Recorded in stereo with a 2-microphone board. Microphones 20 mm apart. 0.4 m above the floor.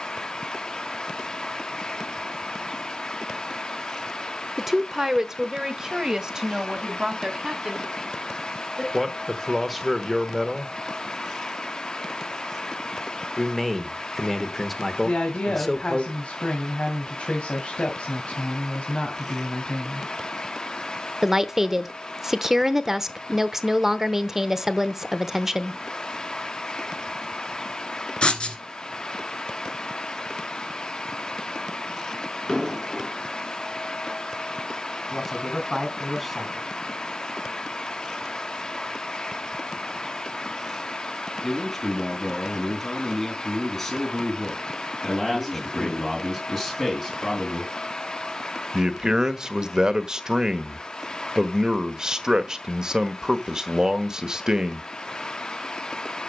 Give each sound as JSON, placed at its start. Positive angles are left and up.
{"t": 4.6, "sound": "a woman speaking", "side_deg": -15, "distance_m": 0.8}
{"t": 8.9, "sound": "a man speaking", "side_deg": 0, "distance_m": 1.1}
{"t": 13.4, "sound": "a man speaking", "side_deg": 5, "distance_m": 1.5}
{"t": 15.0, "sound": "a woman speaking", "side_deg": 65, "distance_m": 3.0}
{"t": 21.2, "sound": "a woman speaking", "side_deg": -25, "distance_m": 0.8}
{"t": 28.2, "sound": "writing", "side_deg": 55, "distance_m": 2.0}
{"t": 32.5, "sound": "an explosion", "side_deg": 25, "distance_m": 3.5}
{"t": 35.1, "sound": "a man speaking", "side_deg": 5, "distance_m": 3.5}
{"t": 41.4, "sound": "a man speaking", "side_deg": 15, "distance_m": 6.0}
{"t": 45.1, "sound": "a man speaking", "side_deg": 25, "distance_m": 3.0}
{"t": 48.7, "sound": "a man speaking", "side_deg": -35, "distance_m": 1.3}